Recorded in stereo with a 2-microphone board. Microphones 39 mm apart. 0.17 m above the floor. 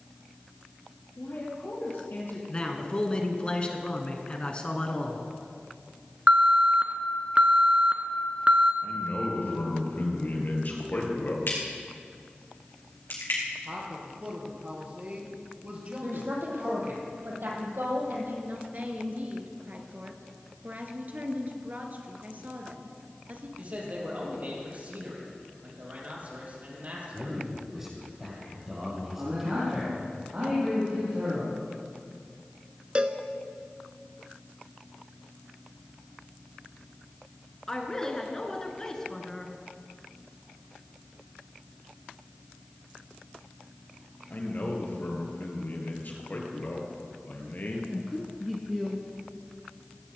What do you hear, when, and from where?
1.2 s a woman speaking: 70° left (ahead or behind), 5 m
2.5 s a man speaking: 30° left (ahead or behind), 2 m
6.3 s an alarm: 30° right (ahead or behind), 1.3 m
8.8 s a man speaking: 55° left (ahead or behind), 3 m
11.5 s a crack: 85° left, 4.5 m
13.7 s a man speaking: 35° right (ahead or behind), 3.5 m
16.0 s a woman speaking: 75° right (ahead or behind), 4.5 m
18.4 s a woman speaking: 45° right (ahead or behind), 2 m
23.6 s a man speaking: 45° right (ahead or behind), 5 m
27.1 s a man speaking: 10° right (ahead or behind), 6.5 m
29.2 s a man speaking: 30° right (ahead or behind), 6 m
33.0 s a cowbell: 30° right (ahead or behind), 0.7 m
37.7 s a woman speaking: 15° left (ahead or behind), 2.5 m
44.3 s a man speaking: 55° left (ahead or behind), 3 m
47.9 s a woman speaking: centre (ahead or behind), 1.6 m